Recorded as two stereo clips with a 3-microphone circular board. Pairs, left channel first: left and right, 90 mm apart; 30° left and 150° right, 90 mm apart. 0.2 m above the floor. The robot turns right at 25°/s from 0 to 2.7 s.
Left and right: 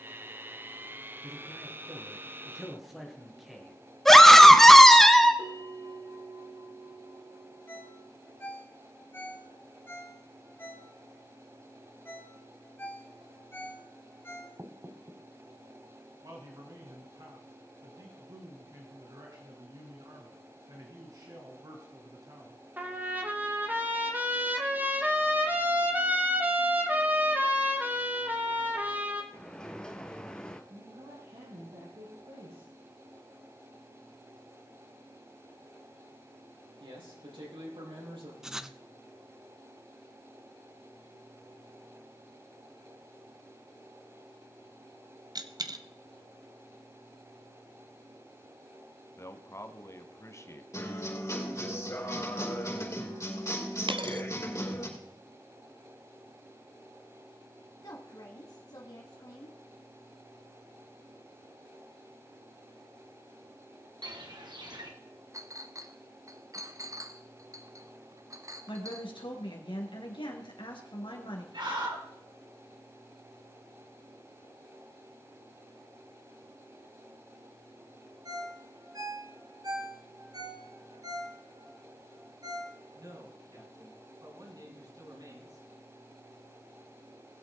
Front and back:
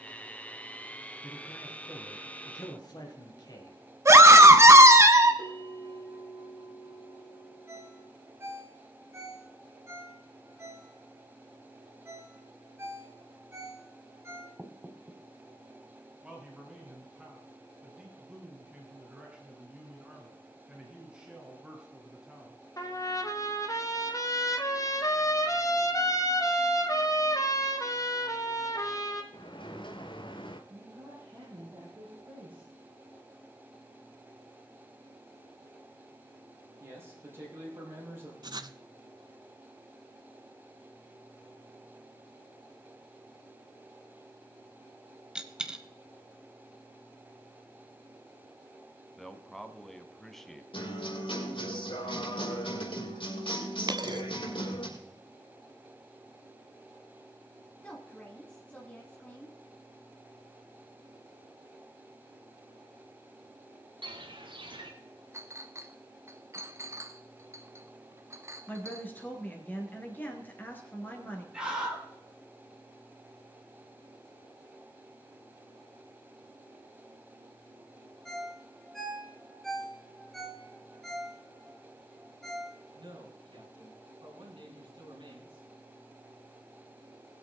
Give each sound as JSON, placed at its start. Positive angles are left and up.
{"t": 1.2, "sound": "a man speaking", "azimuth_deg": -40, "distance_m": 3.5}
{"t": 4.0, "sound": "a scream", "azimuth_deg": 175, "distance_m": 1.3}
{"t": 5.4, "sound": "a bell", "azimuth_deg": -115, "distance_m": 6.5}
{"t": 7.7, "sound": "a ringtone", "azimuth_deg": 150, "distance_m": 2.5}
{"t": 14.6, "sound": "knocking", "azimuth_deg": -70, "distance_m": 1.0}
{"t": 16.2, "sound": "a man speaking", "azimuth_deg": -75, "distance_m": 2.0}
{"t": 22.8, "sound": "a trumpet", "azimuth_deg": -20, "distance_m": 1.5}
{"t": 29.3, "sound": "a sliding door", "azimuth_deg": 10, "distance_m": 1.0}
{"t": 30.7, "sound": "a woman speaking", "azimuth_deg": -85, "distance_m": 5.5}
{"t": 36.8, "sound": "a man speaking", "azimuth_deg": -90, "distance_m": 6.0}
{"t": 38.4, "sound": "writing", "azimuth_deg": -175, "distance_m": 0.7}
{"t": 45.4, "sound": "a dropped coin", "azimuth_deg": -70, "distance_m": 1.0}
{"t": 49.2, "sound": "a man speaking", "azimuth_deg": 115, "distance_m": 1.2}
{"t": 50.7, "sound": "a guitar", "azimuth_deg": 35, "distance_m": 5.5}
{"t": 53.9, "sound": "a dropped coin", "azimuth_deg": -110, "distance_m": 0.6}
{"t": 57.8, "sound": "a woman speaking", "azimuth_deg": 100, "distance_m": 1.5}
{"t": 64.0, "sound": "footsteps", "azimuth_deg": -125, "distance_m": 2.5}
{"t": 65.3, "sound": "a clink", "azimuth_deg": -110, "distance_m": 0.8}
{"t": 68.7, "sound": "a woman speaking", "azimuth_deg": 95, "distance_m": 2.5}
{"t": 71.5, "sound": "a scream", "azimuth_deg": -70, "distance_m": 5.5}
{"t": 78.2, "sound": "a ringtone", "azimuth_deg": -55, "distance_m": 3.0}
{"t": 83.0, "sound": "a man speaking", "azimuth_deg": -130, "distance_m": 5.5}